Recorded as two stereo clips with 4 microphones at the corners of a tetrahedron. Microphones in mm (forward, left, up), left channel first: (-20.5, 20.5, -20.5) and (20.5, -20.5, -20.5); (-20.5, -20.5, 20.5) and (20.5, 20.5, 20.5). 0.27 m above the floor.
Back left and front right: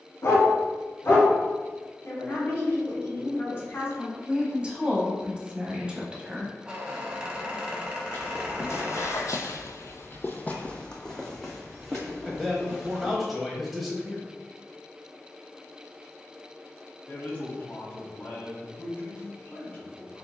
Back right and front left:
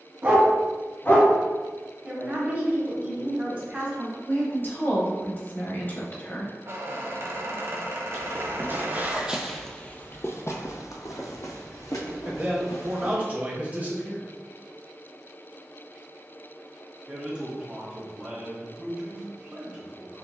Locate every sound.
0.2 s a dog barking: 100° left, 1.0 m; by 1.3 s 175° right, 1.3 m
2.0 s a woman speaking: 100° left, 1.6 m
4.3 s a woman speaking: 105° right, 1.1 m
6.7 s a squeak: 20° left, 0.7 m
8.1 s footsteps: 85° left, 1.0 m; by 13.2 s 130° right, 2.0 m
12.2 s a man speaking: 40° left, 1.1 m
17.1 s a man speaking: 105° left, 1.3 m